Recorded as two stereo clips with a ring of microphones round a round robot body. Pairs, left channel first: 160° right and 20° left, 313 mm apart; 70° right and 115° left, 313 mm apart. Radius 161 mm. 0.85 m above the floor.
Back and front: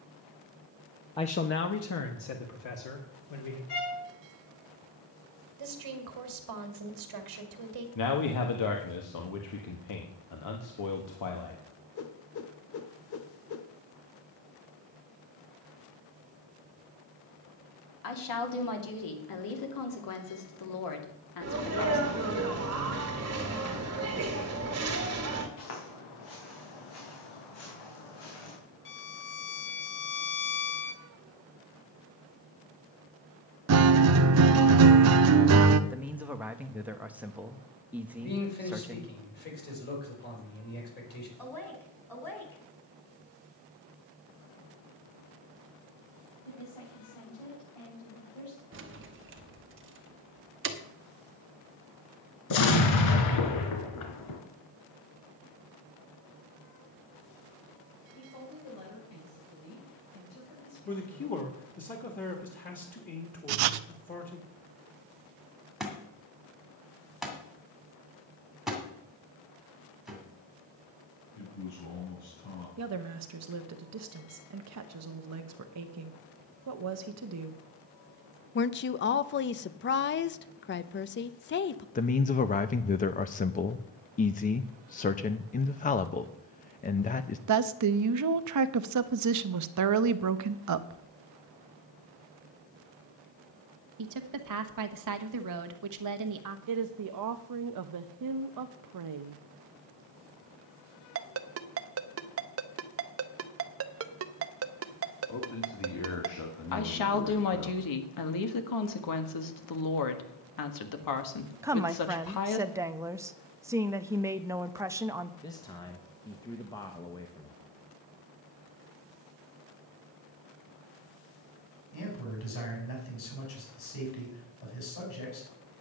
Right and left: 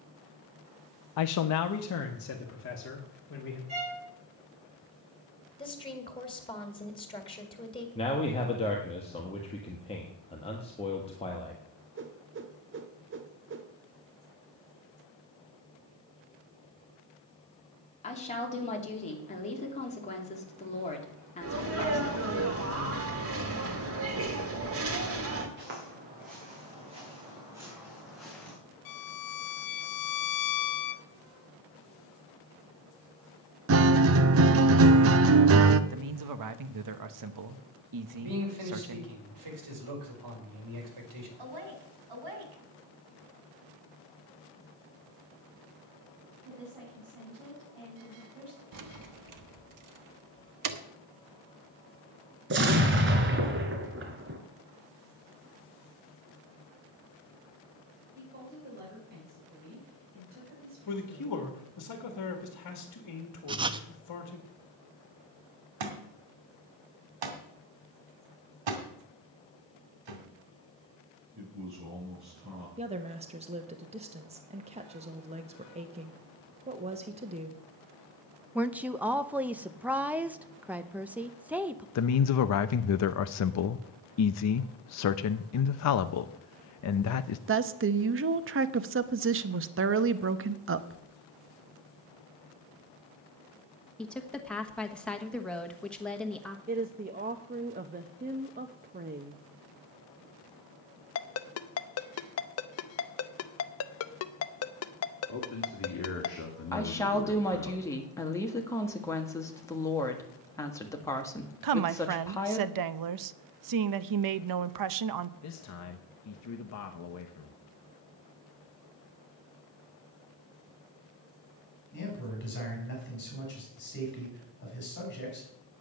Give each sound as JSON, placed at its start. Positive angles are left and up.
{"t": 1.2, "sound": "a man speaking", "azimuth_deg": -80, "distance_m": 0.6}
{"t": 3.7, "sound": "a violin", "azimuth_deg": -175, "distance_m": 7.5}
{"t": 5.6, "sound": "a woman speaking", "azimuth_deg": 5, "distance_m": 1.9}
{"t": 8.0, "sound": "a man speaking", "azimuth_deg": -140, "distance_m": 1.4}
{"t": 11.9, "sound": "a whoosh", "azimuth_deg": 160, "distance_m": 0.8}
{"t": 18.0, "sound": "a woman speaking", "azimuth_deg": -135, "distance_m": 2.5}
{"t": 21.4, "sound": "a sneeze", "azimuth_deg": 75, "distance_m": 1.6}
{"t": 25.6, "sound": "footsteps", "azimuth_deg": 175, "distance_m": 5.0}
{"t": 28.9, "sound": "a violin", "azimuth_deg": -100, "distance_m": 0.8}
{"t": 33.7, "sound": "a guitar", "azimuth_deg": 65, "distance_m": 0.5}
{"t": 35.9, "sound": "a man speaking", "azimuth_deg": 105, "distance_m": 1.0}
{"t": 38.2, "sound": "a man speaking", "azimuth_deg": 140, "distance_m": 4.5}
{"t": 41.4, "sound": "a woman speaking", "azimuth_deg": 120, "distance_m": 3.5}
{"t": 46.5, "sound": "a woman speaking", "azimuth_deg": -170, "distance_m": 7.0}
{"t": 48.7, "sound": "keys jangling", "azimuth_deg": 80, "distance_m": 1.1}
{"t": 52.5, "sound": "an explosion", "azimuth_deg": 170, "distance_m": 1.9}
{"t": 58.1, "sound": "a woman speaking", "azimuth_deg": 175, "distance_m": 4.5}
{"t": 60.9, "sound": "a man speaking", "azimuth_deg": -95, "distance_m": 1.9}
{"t": 63.5, "sound": "writing", "azimuth_deg": 35, "distance_m": 0.6}
{"t": 65.8, "sound": "a thud", "azimuth_deg": 110, "distance_m": 2.5}
{"t": 71.3, "sound": "a man speaking", "azimuth_deg": -170, "distance_m": 8.0}
{"t": 72.8, "sound": "a woman speaking", "azimuth_deg": 45, "distance_m": 0.9}
{"t": 78.5, "sound": "a woman speaking", "azimuth_deg": -165, "distance_m": 0.6}
{"t": 82.0, "sound": "a man speaking", "azimuth_deg": -95, "distance_m": 0.6}
{"t": 87.5, "sound": "a woman speaking", "azimuth_deg": 60, "distance_m": 0.7}
{"t": 94.0, "sound": "a woman speaking", "azimuth_deg": 20, "distance_m": 1.2}
{"t": 96.7, "sound": "a woman speaking", "azimuth_deg": 50, "distance_m": 0.6}
{"t": 101.2, "sound": "a ringtone", "azimuth_deg": -25, "distance_m": 0.7}
{"t": 105.3, "sound": "a man speaking", "azimuth_deg": -115, "distance_m": 2.0}
{"t": 106.7, "sound": "a woman speaking", "azimuth_deg": -150, "distance_m": 1.6}
{"t": 111.6, "sound": "a woman speaking", "azimuth_deg": 105, "distance_m": 0.7}
{"t": 115.4, "sound": "a man speaking", "azimuth_deg": -80, "distance_m": 1.0}
{"t": 121.9, "sound": "a man speaking", "azimuth_deg": -125, "distance_m": 6.5}